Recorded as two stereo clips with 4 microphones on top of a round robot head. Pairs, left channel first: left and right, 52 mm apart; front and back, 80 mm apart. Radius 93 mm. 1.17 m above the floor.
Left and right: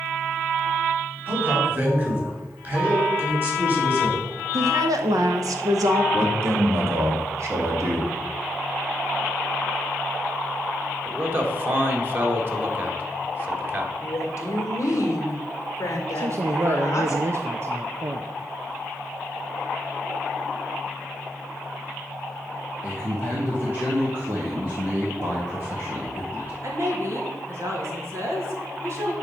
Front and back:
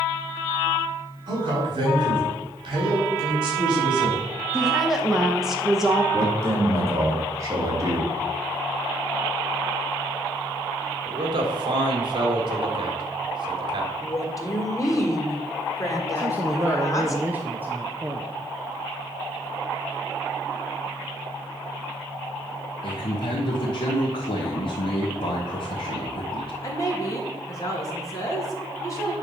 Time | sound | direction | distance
1.3 | a man speaking | 140° right | 4 m
4.5 | a woman speaking | 95° right | 1.2 m
6.1 | a man speaking | 125° right | 2.5 m
11.1 | a man speaking | 145° right | 1.7 m
14.0 | a woman speaking | 50° left | 1.7 m
16.1 | a man speaking | 115° right | 0.7 m
22.8 | a man speaking | 30° right | 1.4 m
26.6 | a woman speaking | 55° right | 2 m